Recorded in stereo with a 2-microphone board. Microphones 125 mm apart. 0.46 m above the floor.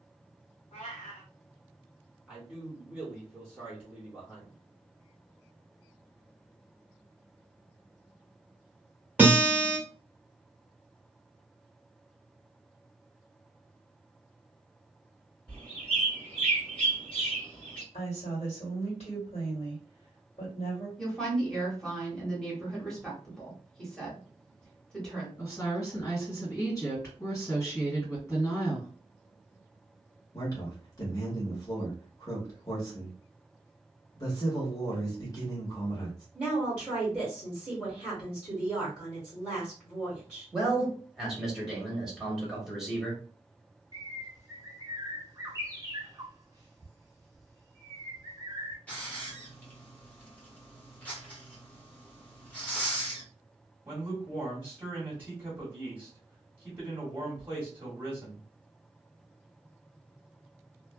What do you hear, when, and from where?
0.7 s a cat meowing: 85° left, 1.1 m
2.3 s a man speaking: centre (ahead or behind), 1.0 m
9.2 s a guitar: 15° right (ahead or behind), 1.0 m
15.5 s a bird: 15° left (ahead or behind), 1.4 m
17.9 s a woman speaking: 55° left (ahead or behind), 1.6 m
21.0 s a woman speaking: 5° left (ahead or behind), 1.2 m
25.4 s a woman speaking: 25° left (ahead or behind), 2.0 m
30.3 s a man speaking: 30° left (ahead or behind), 1.1 m
36.4 s a woman speaking: centre (ahead or behind), 1.2 m
40.5 s a man speaking: 5° right (ahead or behind), 1.0 m
43.9 s a bird: 30° right (ahead or behind), 0.7 m
48.9 s a hiss: 10° left (ahead or behind), 1.1 m
53.9 s a man speaking: 15° right (ahead or behind), 1.4 m